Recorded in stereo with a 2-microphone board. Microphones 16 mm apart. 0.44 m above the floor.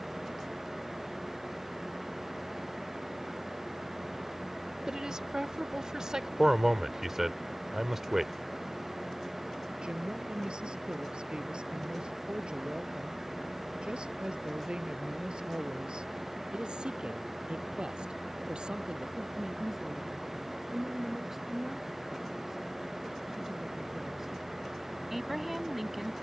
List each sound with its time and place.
4.9 s a woman speaking: 45° right (ahead or behind)
6.4 s a man speaking: 30° right (ahead or behind)
9.8 s a woman speaking: 85° right
16.5 s a man speaking: 75° right (ahead or behind)
19.2 s a woman speaking: 20° right (ahead or behind)
25.1 s a woman speaking: 10° right (ahead or behind)